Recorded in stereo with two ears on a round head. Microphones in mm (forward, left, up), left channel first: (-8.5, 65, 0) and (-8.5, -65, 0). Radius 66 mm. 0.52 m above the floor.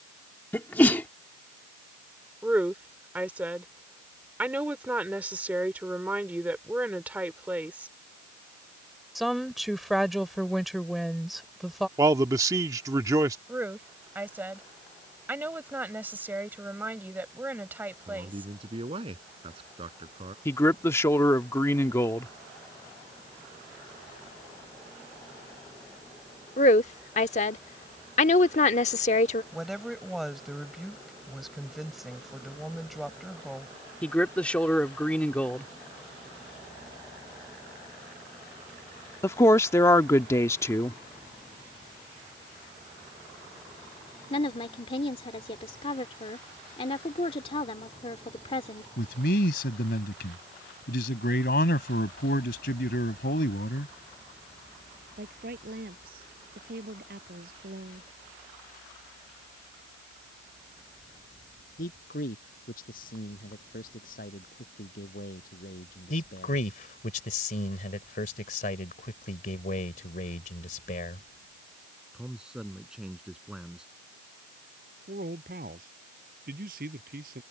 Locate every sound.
0.5 s a sneeze: 15° left (ahead or behind)
2.4 s a woman speaking: 10° right (ahead or behind)
9.2 s a woman speaking: centre (ahead or behind)
12.0 s a man speaking: 20° right (ahead or behind)
13.5 s a woman speaking: 15° right (ahead or behind)
18.1 s a man speaking: 40° right (ahead or behind)
20.4 s a man speaking: 20° left (ahead or behind)
26.6 s a woman speaking: 50° left (ahead or behind)
29.5 s a woman speaking: centre (ahead or behind)
34.0 s a man speaking: 10° left (ahead or behind)
39.2 s a woman speaking: 20° left (ahead or behind)
44.3 s a woman speaking: 40° left (ahead or behind)
49.0 s a man speaking: 70° left (ahead or behind)
55.2 s a woman speaking: 75° right (ahead or behind)
61.8 s a man speaking: 70° left (ahead or behind)
66.1 s a man speaking: 60° left (ahead or behind)
72.1 s a man speaking: 5° right (ahead or behind)
75.1 s a man speaking: 60° right (ahead or behind)